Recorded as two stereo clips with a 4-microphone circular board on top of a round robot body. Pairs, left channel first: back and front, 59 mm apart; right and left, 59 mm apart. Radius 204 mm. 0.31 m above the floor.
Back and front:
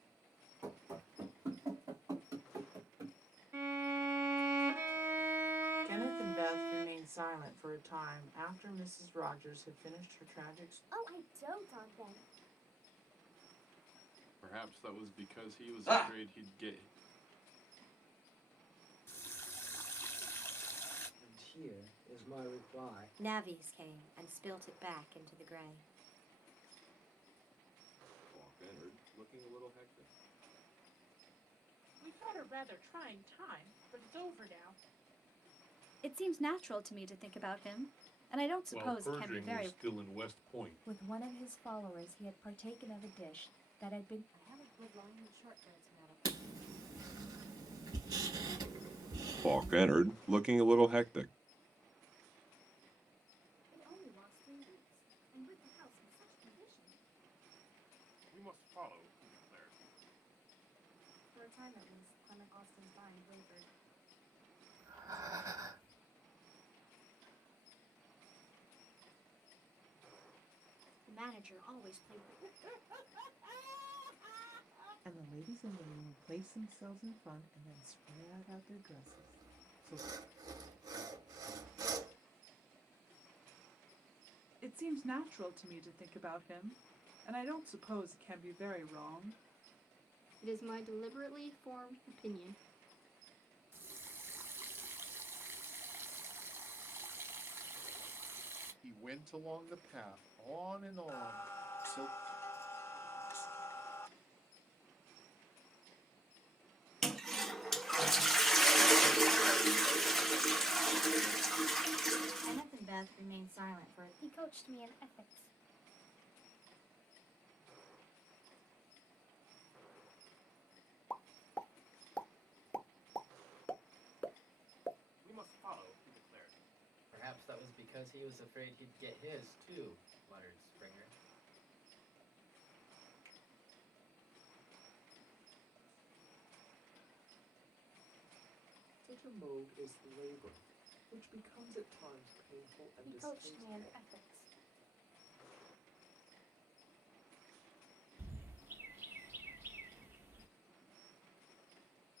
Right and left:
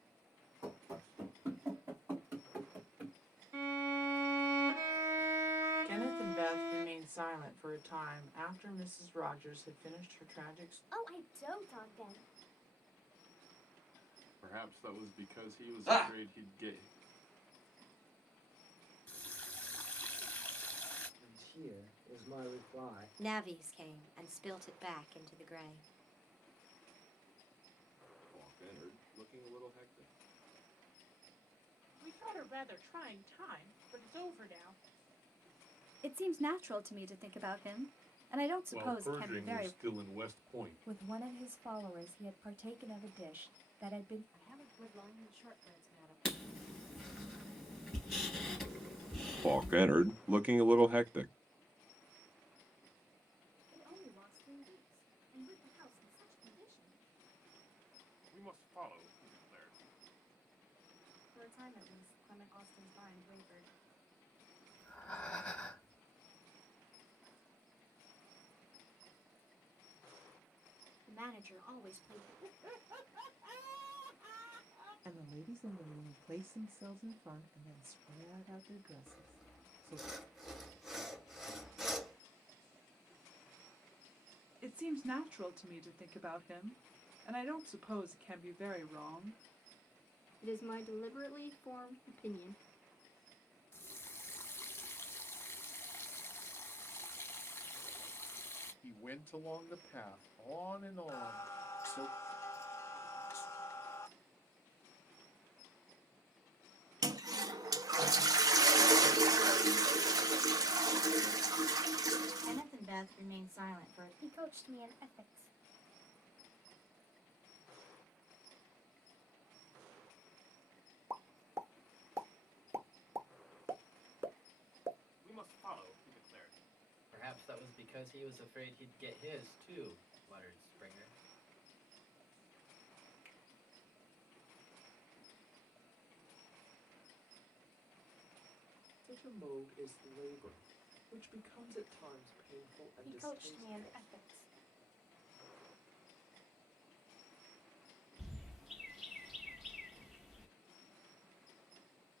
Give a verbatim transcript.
Kenneth and Beth remained silent for a time after Missus Rogers had finished her tragic story. Oh, I dote on them. Perhaps that was because he was ah! afraid he'd get... And here is my reply. Navvies came and spilt it back into the grey. Walk entered, looking a little hectic. We've had a rather trying time, but it's over now. It seems natural to me to think about him, and I don't suppose it can be very... was still in West Point. With one of his followers, he had partaken of a dish that had been... I have a good line in the shortbreads, madam. Falk entered, looking a little hectic. It only lost three weeks, and with the house in such condition. We must follow, he declared. For a time at least, Clement Austin's mind wavered. The manager always played and the ladies in the room would place themselves in front and then spread out their dresses. So it seems natural to me to think about him, and I don't suppose it can be very wrong. It is my deliberately formed opinion. He went along the path, on and on, till... Kenneth and Beth remained silent for... He coached me in ethics. We must follow, he declared. Perhaps that was because he was afraid he'd get his, too, muttered Springer. Such a mode is labor, which becomes at times painful and distasteful. He coached me in ethics.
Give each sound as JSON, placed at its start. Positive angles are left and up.
{"t": 0.6, "sound": "running footsteps", "azimuth_deg": 55, "distance_m": 1.9}
{"t": 3.5, "sound": "a violin", "azimuth_deg": 50, "distance_m": 1.9}
{"t": 5.8, "sound": "a woman speaking", "azimuth_deg": 35, "distance_m": 2.5}
{"t": 10.9, "sound": "a woman speaking", "azimuth_deg": -10, "distance_m": 1.3}
{"t": 14.4, "sound": "a man speaking", "azimuth_deg": 90, "distance_m": 1.7}
{"t": 15.9, "sound": "a shout", "azimuth_deg": 180, "distance_m": 1.5}
{"t": 19.1, "sound": "a running tap", "azimuth_deg": -145, "distance_m": 1.0}
{"t": 21.2, "sound": "a man speaking", "azimuth_deg": 105, "distance_m": 1.7}
{"t": 23.2, "sound": "a woman speaking", "azimuth_deg": 15, "distance_m": 1.2}
{"t": 28.3, "sound": "a man speaking", "azimuth_deg": 40, "distance_m": 1.7}
{"t": 32.0, "sound": "a woman speaking", "azimuth_deg": 50, "distance_m": 2.5}
{"t": 36.0, "sound": "a woman speaking", "azimuth_deg": 100, "distance_m": 1.0}
{"t": 38.7, "sound": "a man speaking", "azimuth_deg": 110, "distance_m": 1.4}
{"t": 40.9, "sound": "a woman speaking", "azimuth_deg": 125, "distance_m": 1.6}
{"t": 44.3, "sound": "a woman speaking", "azimuth_deg": 10, "distance_m": 3.0}
{"t": 46.2, "sound": "writing", "azimuth_deg": 5, "distance_m": 1.9}
{"t": 49.4, "sound": "a man speaking", "azimuth_deg": 60, "distance_m": 0.9}
{"t": 53.7, "sound": "a woman speaking", "azimuth_deg": 50, "distance_m": 1.6}
{"t": 58.3, "sound": "a man speaking", "azimuth_deg": 35, "distance_m": 1.2}
{"t": 61.4, "sound": "a woman speaking", "azimuth_deg": 35, "distance_m": 2.5}
{"t": 64.8, "sound": "breathing", "azimuth_deg": -15, "distance_m": 1.0}
{"t": 71.1, "sound": "a woman speaking", "azimuth_deg": 65, "distance_m": 1.8}
{"t": 72.4, "sound": "laughter", "azimuth_deg": 50, "distance_m": 1.6}
{"t": 75.0, "sound": "a woman speaking", "azimuth_deg": 65, "distance_m": 1.2}
{"t": 79.1, "sound": "sawing", "azimuth_deg": 5, "distance_m": 0.8}
{"t": 84.6, "sound": "a woman speaking", "azimuth_deg": 35, "distance_m": 1.3}
{"t": 90.4, "sound": "a woman speaking", "azimuth_deg": -100, "distance_m": 1.3}
{"t": 93.7, "sound": "a running tap", "azimuth_deg": -45, "distance_m": 0.9}
{"t": 98.8, "sound": "a man speaking", "azimuth_deg": -75, "distance_m": 1.0}
{"t": 101.1, "sound": "singing", "azimuth_deg": -135, "distance_m": 0.6}
{"t": 107.0, "sound": "a toilet flushing", "azimuth_deg": 95, "distance_m": 0.5}
{"t": 112.4, "sound": "a woman speaking", "azimuth_deg": 45, "distance_m": 2.5}
{"t": 114.2, "sound": "a woman speaking", "azimuth_deg": 120, "distance_m": 1.6}
{"t": 121.1, "sound": "a pop", "azimuth_deg": 120, "distance_m": 1.1}
{"t": 125.2, "sound": "a man speaking", "azimuth_deg": 0, "distance_m": 2.0}
{"t": 127.1, "sound": "a man speaking", "azimuth_deg": 30, "distance_m": 3.0}
{"t": 133.2, "sound": "a finger snap", "azimuth_deg": 30, "distance_m": 2.5}
{"t": 139.0, "sound": "a woman speaking", "azimuth_deg": 35, "distance_m": 3.0}
{"t": 143.1, "sound": "a woman speaking", "azimuth_deg": 30, "distance_m": 2.5}
{"t": 148.2, "sound": "a bird", "azimuth_deg": 5, "distance_m": 0.9}